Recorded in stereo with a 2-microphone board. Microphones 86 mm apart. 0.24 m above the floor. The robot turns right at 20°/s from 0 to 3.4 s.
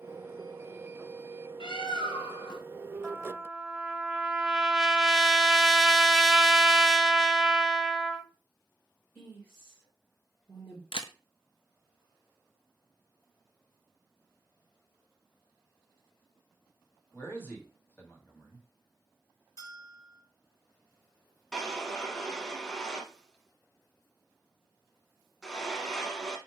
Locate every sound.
1.6 s a bird: 80° left, 0.9 m; by 2.6 s 75° left (ahead or behind), 0.9 m
3.0 s a trumpet: 5° right (ahead or behind), 0.6 m
9.2 s a woman speaking: 20° left (ahead or behind), 3.5 m
10.9 s a camera shutter: 85° left, 0.5 m
17.1 s a man speaking: 25° left (ahead or behind), 1.5 m
19.6 s a bell: 45° right (ahead or behind), 1.2 m
21.5 s a drawer: 10° left (ahead or behind), 1.0 m